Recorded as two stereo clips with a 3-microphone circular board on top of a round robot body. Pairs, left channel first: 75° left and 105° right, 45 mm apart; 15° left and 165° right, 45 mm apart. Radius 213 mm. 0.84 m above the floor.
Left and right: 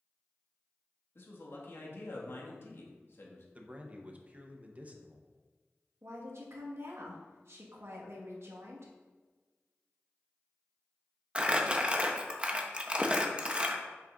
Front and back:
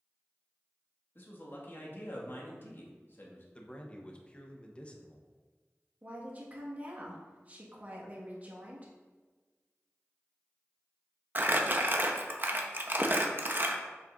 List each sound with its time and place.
1.1 s a man speaking: 50° left, 1.8 m
3.5 s a man speaking: 50° right, 1.1 m
6.0 s a woman speaking: 110° right, 1.7 m
11.3 s crumpling: 160° right, 1.1 m